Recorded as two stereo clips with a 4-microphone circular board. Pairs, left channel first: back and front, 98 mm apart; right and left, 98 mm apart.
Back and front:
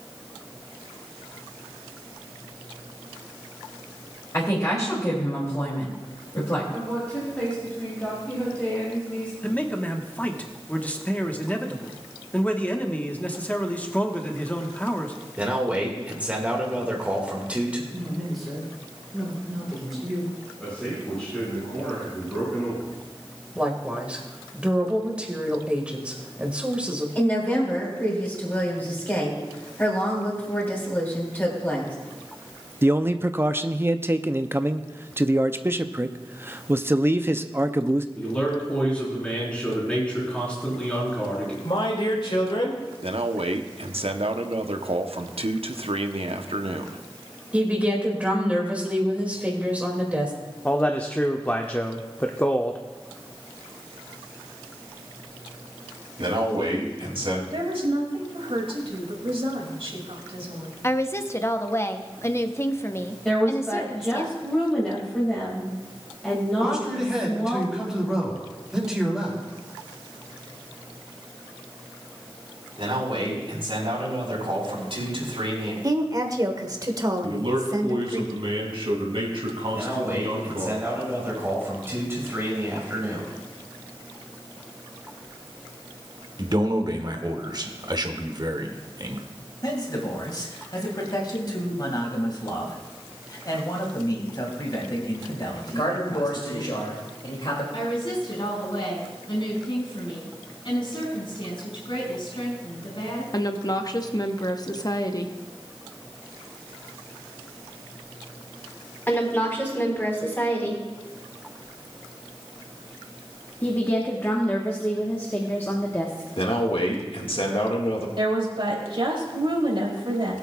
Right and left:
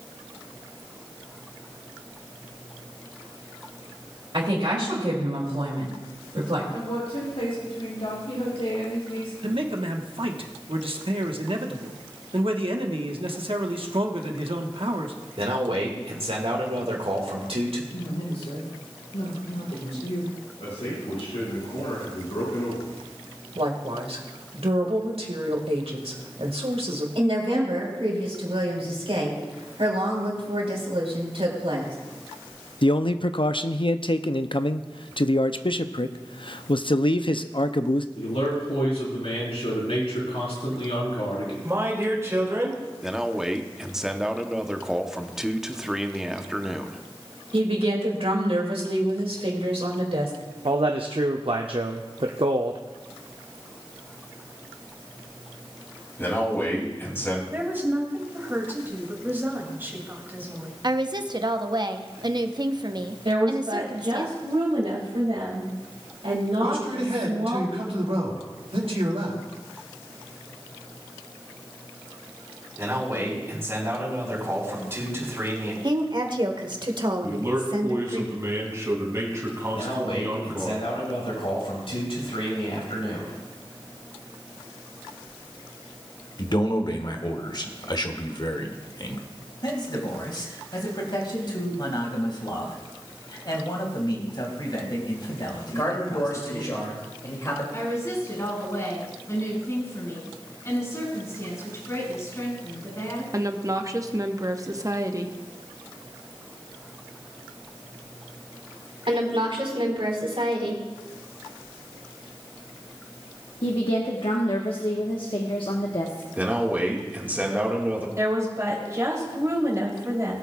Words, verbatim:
I think I shall give him employment, replied. And what took place between Don Quixote and his... To make a man fight where despair is inevitable, and where the enemy is necessarily stronger than his own powers. Then I'll wait and send out another call from two to... A safe which stood in the corner has been broken open. Likewise, durable material agents and sources of... In November, previous to William's escape, her long-looked-for dissolution took place. The only precaution he had taken in coming to the archbishopric was to leave his arquebus. The alert poise of the man showed a nature constantly on guard. My dear children. Then I'll wait and send out another call from two to three in the afternoon. He began to drum nervously with his fingers on the desk. All that is true, replied Joan, but gold. Then I'll wait and send... There was nothing for her to do but resign, she thought dismally. I resisted all the way, a new thing for me. There was but just room enough for them, and not... Go straight ahead until you come to the road, then to your left. Then I'll wait and send out another call from two to three in the... King Antiochus to Ptolemy. The alert voice of the man showed a nature constantly on guard. Send out another call from two to three in the afternoon. You don't obey my orders, I shall be very angry. Hence divorce as a protection to monogamous love, and one of the means of preventing infidelity. Garter divorce to John. I resisted all the way, a new thing for me, and a circumstance which greatly strengthened the bad. An obnoxious member of society. An obnoxious member of society. He began to drum nervously with his fingers on the desk. Then I'll wait and send out another. There was but just room enough for them.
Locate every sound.
4.3 s a woman speaking: 120° left, 3 m
6.7 s a woman speaking: 105° right, 6.5 m
9.4 s a man speaking: 105° left, 1.2 m
15.4 s a man speaking: 75° left, 2.0 m
17.9 s a man speaking: 90° right, 5.5 m
20.6 s a man speaking: 100° right, 5.5 m
23.6 s a woman speaking: 80° left, 1.9 m
27.1 s a woman speaking: 110° left, 3.5 m
32.8 s a man speaking: 65° right, 0.5 m
38.1 s a man speaking: 100° right, 4.5 m
41.6 s a man speaking: 150° left, 2.5 m
43.0 s a man speaking: 5° left, 0.9 m
47.5 s a woman speaking: 75° left, 2.5 m
50.6 s a man speaking: 110° left, 0.6 m
56.2 s a man speaking: 20° right, 3 m
57.5 s a woman speaking: 20° left, 2.5 m
60.8 s a woman speaking: 120° left, 0.8 m
63.2 s a woman speaking: 95° left, 2.5 m
66.6 s a man speaking: 85° left, 3.5 m
72.8 s a man speaking: 25° left, 4.5 m
75.8 s a woman speaking: 50° left, 1.4 m
77.2 s a man speaking: 30° left, 2.5 m
79.7 s a man speaking: 65° right, 6.5 m
86.4 s a man speaking: 45° right, 1.1 m
89.6 s a man speaking: 135° right, 2 m
95.7 s a man speaking: 145° right, 2.5 m
97.7 s a woman speaking: 150° right, 5.5 m
103.3 s a woman speaking: 140° left, 0.9 m
109.1 s a woman speaking: 110° left, 4 m
113.6 s a woman speaking: 115° right, 1.2 m
116.4 s a man speaking: 165° left, 1.8 m
118.2 s a woman speaking: 30° left, 3 m